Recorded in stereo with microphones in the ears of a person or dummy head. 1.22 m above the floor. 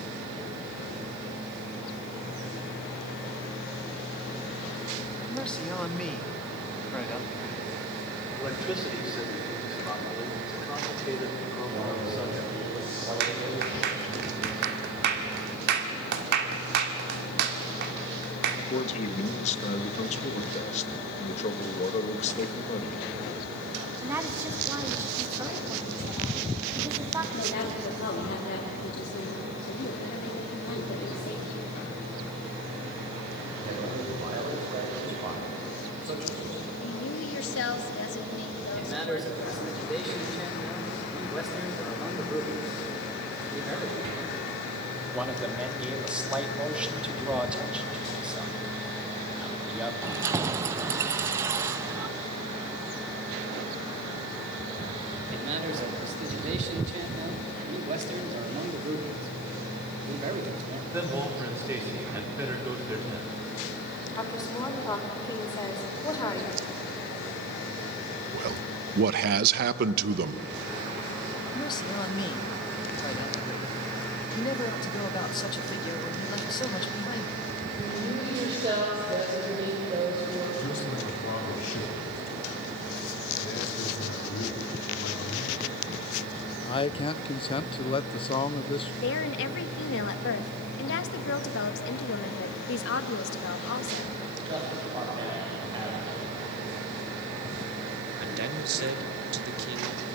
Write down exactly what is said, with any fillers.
Mercy on me, cried Alfred. Electricity, said the Spotlight, is a complicated and profound subject. Bådhyven snarere kan skoleklassen, med trouble water og slipping money. And that is just why you should be sorry for yourself. Because the fact that that is how we have that which is so to you, I mean, you can't put it safe here. You yourselves designate those. In matters of prestidigitation, Chandler, Westerns are among the rulers. We've heard of it. One of the men gave a slight motion to draw attention to himself. Yep. In matters of prestidigitation, Chandler, we Westerns are among the rulers. We've heard of it. Then Walter and Stacy had better go to their tent. After small talk, the king says, "What are you?" Well, what has happened to them? Mercy on me, cried Alfred. He never ought to go about such a figure when he left so much behind him. You yourself designate those who are just like a flower ship. I can't consent to let the song of this. They are in every female at birth, and as the girl develops into womanhood, these ovules develop also. And Daniel said to the king,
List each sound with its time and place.
5.3 s a man speaking: 5° left (ahead or behind), 1.7 m
8.4 s a man speaking: 5° right (ahead or behind), 4.5 m
11.7 s a man speaking: 30° right (ahead or behind), 5.5 m
13.2 s a clap: 65° right (ahead or behind), 2 m
18.7 s a man speaking: 40° left (ahead or behind), 2 m
24.0 s a woman speaking: 20° right (ahead or behind), 1.9 m
27.3 s a woman speaking: 50° left (ahead or behind), 3 m
33.5 s a man speaking: 45° right (ahead or behind), 6.5 m
36.8 s a woman speaking: 75° left (ahead or behind), 2.5 m
38.8 s a man speaking: 5° right (ahead or behind), 5 m
45.1 s a man speaking: 10° right (ahead or behind), 2 m
50.0 s keys jangling: 15° right (ahead or behind), 0.7 m
55.3 s a man speaking: 40° right (ahead or behind), 2.5 m
60.9 s a man speaking: 15° right (ahead or behind), 4.5 m
64.2 s a woman speaking: 15° left (ahead or behind), 3.5 m
68.3 s a man speaking: 55° right (ahead or behind), 0.9 m
71.5 s a man speaking: 25° left (ahead or behind), 2.0 m
77.8 s a woman speaking: 25° right (ahead or behind), 5 m
80.6 s a man speaking: 75° left (ahead or behind), 3.5 m
86.7 s a man speaking: 25° left (ahead or behind), 0.6 m
89.0 s a woman speaking: 70° left (ahead or behind), 1.5 m
94.5 s a man speaking: 30° right (ahead or behind), 7.5 m
98.2 s a man speaking: 55° right (ahead or behind), 1.5 m